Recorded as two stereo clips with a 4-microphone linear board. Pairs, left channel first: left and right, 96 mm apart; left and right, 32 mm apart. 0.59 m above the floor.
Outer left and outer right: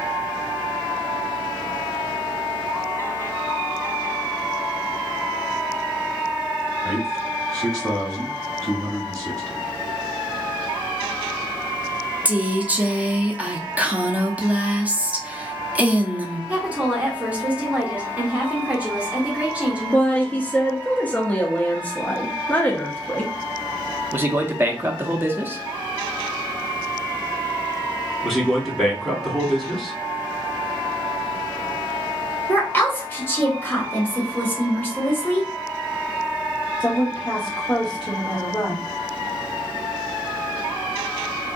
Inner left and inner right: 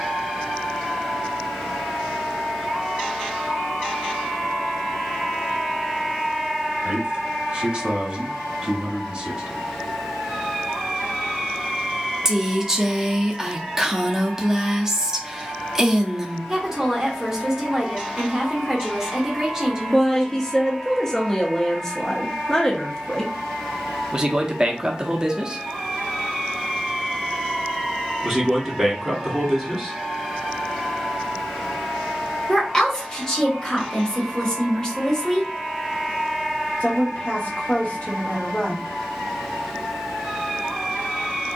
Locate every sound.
6.8 s a man speaking: 20° right (ahead or behind), 1.1 m
12.2 s a woman speaking: 15° right (ahead or behind), 0.7 m
16.5 s a woman speaking: 15° right (ahead or behind), 1.1 m
19.9 s a woman speaking: 15° left (ahead or behind), 0.6 m
24.1 s a man speaking: 20° right (ahead or behind), 0.6 m
28.2 s a man speaking: 5° left (ahead or behind), 1.3 m
32.5 s a woman speaking: 25° left (ahead or behind), 1.3 m
36.8 s a woman speaking: 50° left (ahead or behind), 1.2 m